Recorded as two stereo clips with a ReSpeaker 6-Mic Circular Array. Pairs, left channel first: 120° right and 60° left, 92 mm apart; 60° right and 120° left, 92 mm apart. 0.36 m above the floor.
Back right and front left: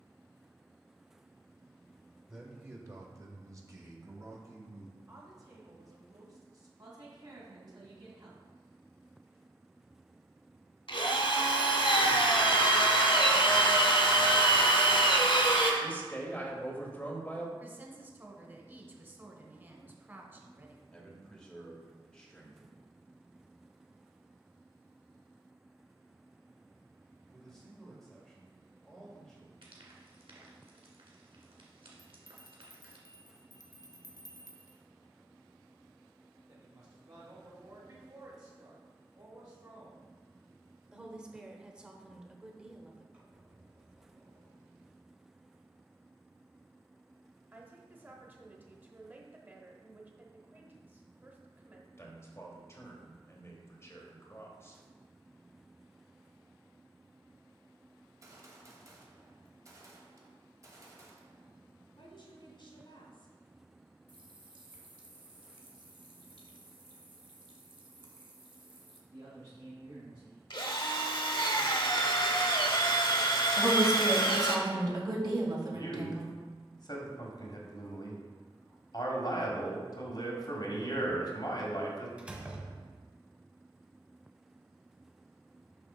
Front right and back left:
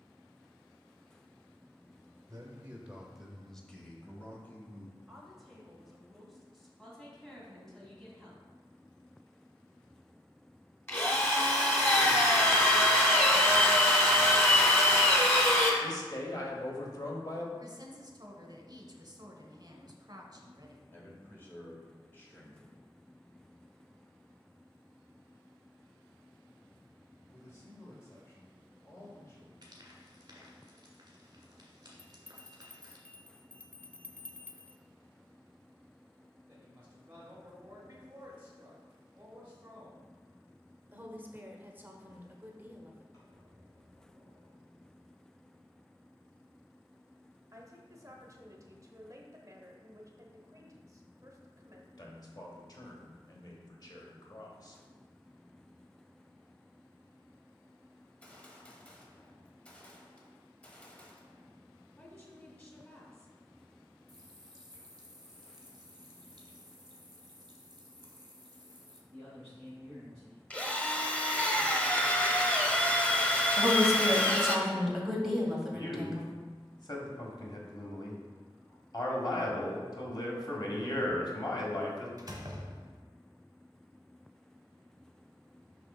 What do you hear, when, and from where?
2.3 s a man speaking: 115° left, 0.9 m; by 5.0 s 5° left, 2 m
5.1 s a woman speaking: 30° left, 1.9 m
6.8 s a woman speaking: 25° left, 2.5 m
10.9 s a drill: 125° right, 1.3 m
15.8 s a man speaking: 55° right, 1.3 m
17.6 s a woman speaking: 120° left, 1.2 m
20.9 s a man speaking: 45° right, 1.5 m
27.3 s a man speaking: 35° right, 1.8 m
29.6 s frying: 75° left, 1.6 m
32.0 s a bell: 130° right, 0.7 m
36.5 s a woman speaking: 65° left, 1.5 m
40.9 s a woman speaking: 120° left, 0.9 m
43.1 s a squeak: 10° right, 3 m
47.5 s a woman speaking: 110° left, 1.1 m
52.0 s a man speaking: 75° right, 1.3 m
58.0 s a gunshot: 15° left, 1.2 m
62.0 s a woman speaking: 120° right, 1.9 m
64.1 s a running tap: 80° left, 1.3 m
69.1 s a man speaking: 25° left, 2.5 m
70.5 s a drill: 135° right, 0.8 m
73.6 s a woman speaking: 35° left, 1.9 m
75.7 s a man speaking: 90° right, 1.6 m
82.2 s a door slam: 125° left, 1.0 m